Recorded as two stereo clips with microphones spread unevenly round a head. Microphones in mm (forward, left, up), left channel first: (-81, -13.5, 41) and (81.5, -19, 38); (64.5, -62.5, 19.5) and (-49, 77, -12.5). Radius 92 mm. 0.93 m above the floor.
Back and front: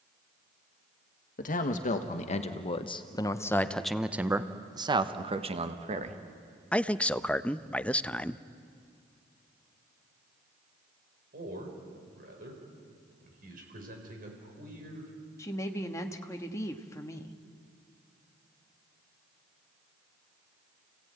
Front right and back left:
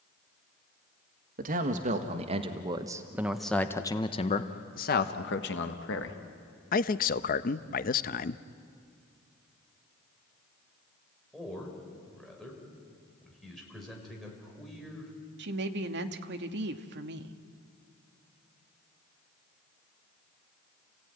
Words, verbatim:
The town was built on the edge of the woods, the north side touching the timber, the south encroaching on the prairie. I think so, Carton, by this time. Or, rather, when he is presenting a queer She may be an antiquated Eve for me.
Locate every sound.
1.4 s a man speaking: 150° left, 1.6 m; by 6.2 s 40° right, 1.6 m
6.7 s a man speaking: 100° right, 0.6 m
11.3 s a man speaking: 40° left, 5 m
15.4 s a woman speaking: 105° left, 1.2 m